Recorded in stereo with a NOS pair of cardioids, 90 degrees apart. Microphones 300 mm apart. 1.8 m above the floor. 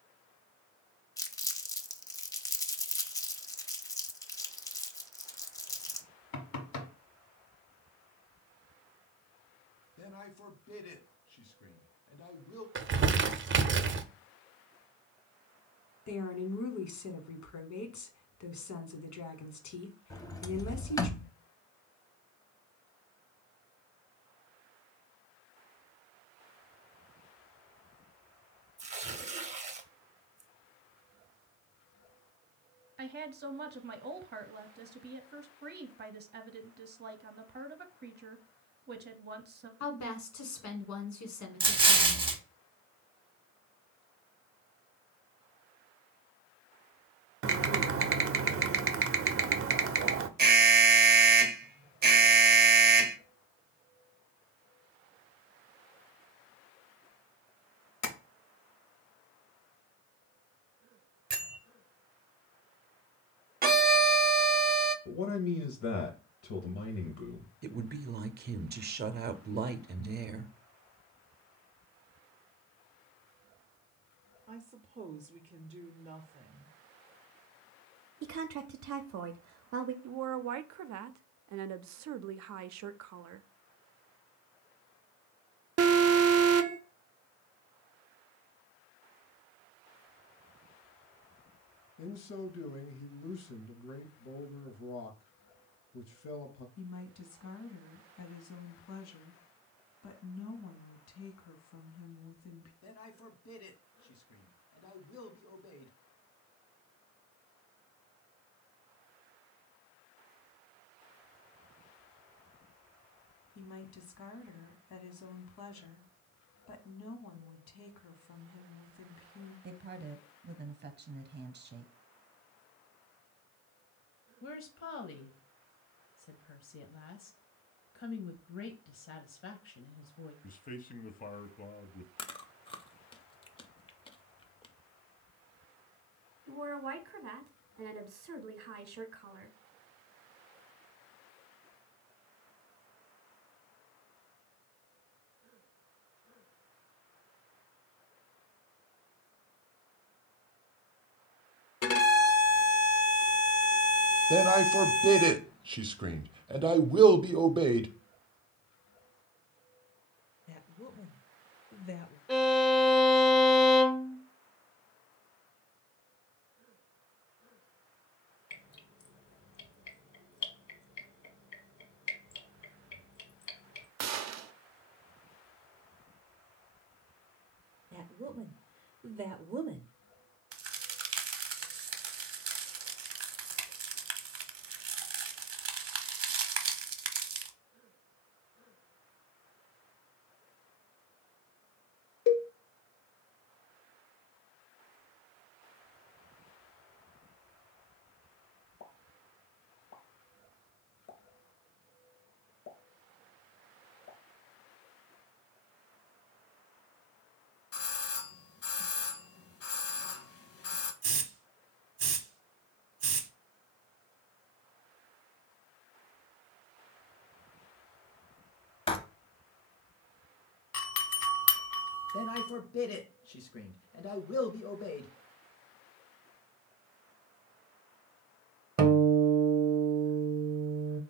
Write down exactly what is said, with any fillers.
Then I forbid it, she screamed, and I will... They are an unruly set of reprobates, those sons of the dragon's teeth, and unless you... I had so much of my old heart left as to be at first grieved by this evident dislike on the part of a creature which had once... So how best to spend one's Yosemite time. What I mean is that, till the mining boom, it would be like him to shut out light and air. I suppose we can do nothing. He contracted typhoid while we wore a white cravat and an absurdly high shirt collar. In so doing, he loosened a great boulder of rock, which fell upon... He might discard her at his own pleasure, but no one would take her from him within... Then I forbid it, she screamed, and I will be obeyed. He might discard her at his own pleasure, but no one would take her from him with impunity. They parted with an affectionate handshake. Where's Polly? Said Percy at last, coming with great dissatisfaction in his voice. He's facing the fire god with... He wore a white cravat and an absurdly high shirt collar. Then I forbid it, she screamed, and I will be obeyed. That woman, that woman. That woman, that woman. Then I forbid it, she screamed, and I will be obeyed.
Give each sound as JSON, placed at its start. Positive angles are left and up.
{"t": 1.2, "sound": "crumpling", "azimuth_deg": 10, "distance_m": 0.6}
{"t": 6.3, "sound": "knocking", "azimuth_deg": 65, "distance_m": 1.1}
{"t": 10.0, "sound": "a man speaking", "azimuth_deg": 70, "distance_m": 1.2}
{"t": 12.8, "sound": "crumpling", "azimuth_deg": -40, "distance_m": 0.6}
{"t": 16.1, "sound": "a woman speaking", "azimuth_deg": 65, "distance_m": 1.3}
{"t": 20.1, "sound": "a sliding door", "azimuth_deg": 10, "distance_m": 0.6}
{"t": 28.8, "sound": "tearing paper", "azimuth_deg": -25, "distance_m": 0.7}
{"t": 33.0, "sound": "a woman speaking", "azimuth_deg": -35, "distance_m": 0.9}
{"t": 39.8, "sound": "a woman speaking", "azimuth_deg": 70, "distance_m": 1.4}
{"t": 41.6, "sound": "an explosion", "azimuth_deg": -15, "distance_m": 0.7}
{"t": 47.4, "sound": "typing on a keyboard", "azimuth_deg": -45, "distance_m": 0.6}
{"t": 50.4, "sound": "an alarm", "azimuth_deg": -35, "distance_m": 0.7}
{"t": 58.0, "sound": "tapping", "azimuth_deg": 65, "distance_m": 0.9}
{"t": 61.3, "sound": "a bell", "azimuth_deg": -30, "distance_m": 0.7}
{"t": 63.6, "sound": "a violin", "azimuth_deg": -30, "distance_m": 0.7}
{"t": 65.0, "sound": "a man speaking", "azimuth_deg": 55, "distance_m": 0.8}
{"t": 67.6, "sound": "a woman speaking", "azimuth_deg": -35, "distance_m": 0.6}
{"t": 74.5, "sound": "a woman speaking", "azimuth_deg": -25, "distance_m": 0.6}
{"t": 78.2, "sound": "a woman speaking", "azimuth_deg": -65, "distance_m": 0.6}
{"t": 80.0, "sound": "a woman speaking", "azimuth_deg": -65, "distance_m": 0.5}
{"t": 85.8, "sound": "an alarm", "azimuth_deg": -50, "distance_m": 0.6}
{"t": 92.0, "sound": "a man speaking", "azimuth_deg": 60, "distance_m": 0.9}
{"t": 96.8, "sound": "a woman speaking", "azimuth_deg": 60, "distance_m": 1.0}
{"t": 102.8, "sound": "a man speaking", "azimuth_deg": 65, "distance_m": 1.2}
{"t": 113.5, "sound": "a woman speaking", "azimuth_deg": 65, "distance_m": 1.1}
{"t": 119.6, "sound": "a woman speaking", "azimuth_deg": -35, "distance_m": 0.9}
{"t": 124.4, "sound": "a woman speaking", "azimuth_deg": 45, "distance_m": 0.8}
{"t": 130.4, "sound": "a man speaking", "azimuth_deg": 30, "distance_m": 0.6}
{"t": 132.2, "sound": "chewing", "azimuth_deg": 20, "distance_m": 0.5}
{"t": 136.5, "sound": "a woman speaking", "azimuth_deg": -45, "distance_m": 0.8}
{"t": 151.8, "sound": "a violin", "azimuth_deg": 55, "distance_m": 0.8}
{"t": 154.3, "sound": "a man speaking", "azimuth_deg": -15, "distance_m": 0.6}
{"t": 160.5, "sound": "a woman speaking", "azimuth_deg": 35, "distance_m": 0.6}
{"t": 162.3, "sound": "a violin", "azimuth_deg": 0, "distance_m": 0.5}
{"t": 168.5, "sound": "dripping", "azimuth_deg": 70, "distance_m": 1.3}
{"t": 174.0, "sound": "a gunshot", "azimuth_deg": -60, "distance_m": 0.5}
{"t": 177.9, "sound": "a woman speaking", "azimuth_deg": -25, "distance_m": 0.6}
{"t": 180.5, "sound": "a crack", "azimuth_deg": -50, "distance_m": 0.8}
{"t": 192.3, "sound": "a cowbell", "azimuth_deg": 70, "distance_m": 0.9}
{"t": 198.8, "sound": "a pop", "azimuth_deg": 60, "distance_m": 0.9}
{"t": 207.7, "sound": "a doorbell", "azimuth_deg": 50, "distance_m": 0.8}
{"t": 211.0, "sound": "a hiss", "azimuth_deg": -55, "distance_m": 0.8}
{"t": 218.9, "sound": "writing", "azimuth_deg": 20, "distance_m": 0.7}
{"t": 220.7, "sound": "a doorbell", "azimuth_deg": 70, "distance_m": 1.2}
{"t": 222.1, "sound": "a man speaking", "azimuth_deg": 60, "distance_m": 0.8}
{"t": 228.8, "sound": "a guitar", "azimuth_deg": -30, "distance_m": 0.7}